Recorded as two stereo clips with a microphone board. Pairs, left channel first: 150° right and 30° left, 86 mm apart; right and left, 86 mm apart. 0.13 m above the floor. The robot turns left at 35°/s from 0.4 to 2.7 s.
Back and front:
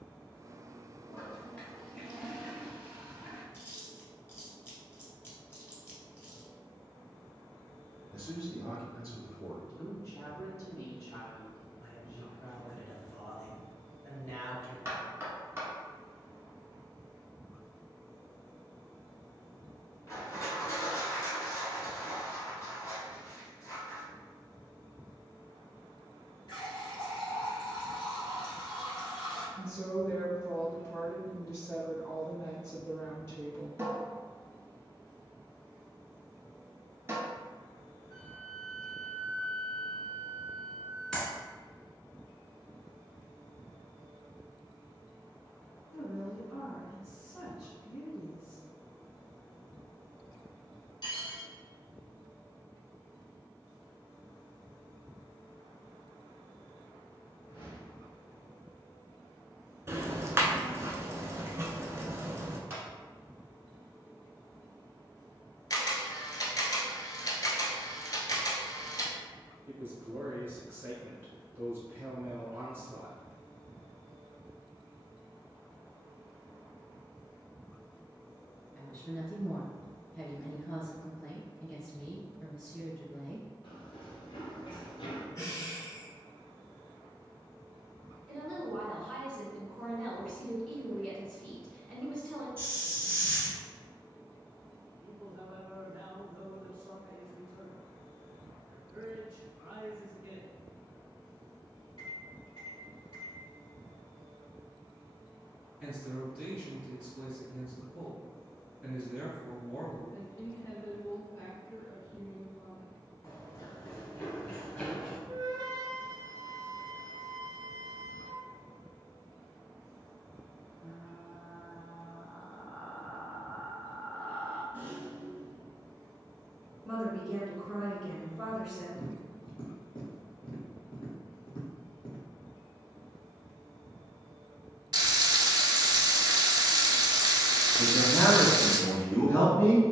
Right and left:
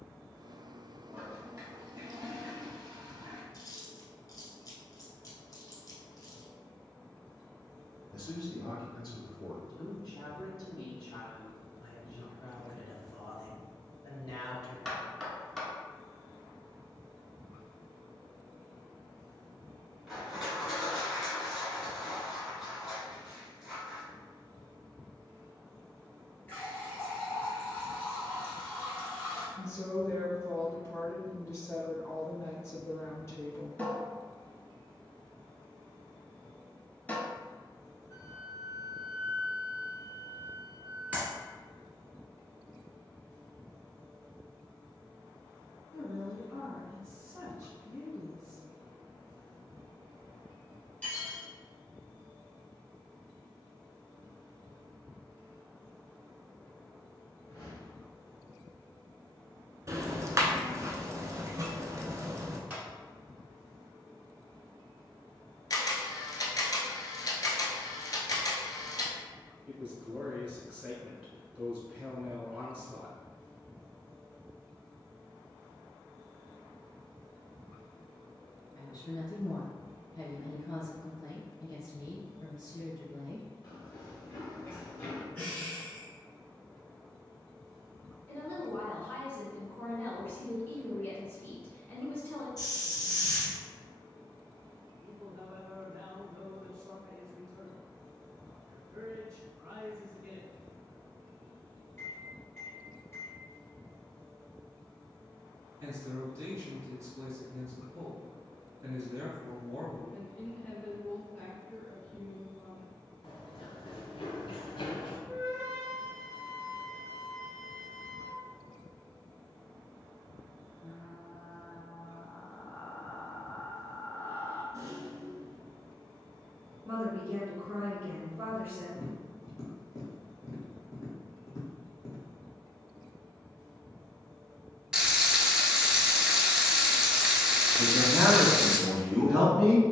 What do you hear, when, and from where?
1.1 s a toilet flushing: 160° left, 1.0 m; by 3.4 s 105° left, 1.0 m
3.5 s chewing: 95° right, 1.0 m
8.1 s a man speaking: 110° right, 1.9 m
9.7 s a woman speaking: 110° right, 2.0 m
11.8 s a man speaking: 110° right, 1.9 m
14.8 s knocking: straight ahead, 1.3 m
20.1 s crushing: straight behind, 1.7 m
26.5 s a running tap: 150° right, 1.8 m
29.6 s a woman speaking: 115° right, 1.9 m
33.8 s a cupboard door: 20° right, 0.8 m
38.1 s a flute: 110° right, 1.8 m
41.1 s a clap: 135° left, 1.5 m
45.9 s a woman speaking: 105° left, 1.6 m
51.0 s dishes clattering: 155° right, 1.6 m
57.4 s a whoosh: 145° right, 1.5 m
59.9 s ticking: 70° left, 0.5 m
62.7 s a clap: 45° left, 1.1 m
65.7 s a camera shutter: 115° right, 0.6 m
69.7 s a man speaking: 45° left, 1.5 m
78.8 s a woman speaking: 90° right, 1.6 m
83.6 s running footsteps: 135° right, 1.9 m; by 85.2 s 160° right, 1.1 m
85.3 s breathing: 155° right, 1.4 m
88.3 s a woman speaking: 75° right, 1.1 m
92.6 s a hiss: 85° right, 1.6 m
95.0 s a man speaking: 90° left, 1.7 m
102.0 s a microwave: 135° right, 1.6 m
105.8 s a man speaking: 100° left, 1.6 m
110.1 s a woman speaking: 135° right, 1.3 m
113.2 s running footsteps: 100° right, 1.7 m; by 115.2 s 75° right, 0.9 m
115.3 s a flute: 35° left, 1.0 m
120.8 s frying: 95° right, 0.6 m
124.7 s a rattle: 85° left, 0.6 m
126.8 s a woman speaking: 115° left, 1.6 m
128.9 s tapping: 140° right, 1.4 m
134.9 s frying: 10° left, 0.6 m
137.8 s a man speaking: 175° left, 1.2 m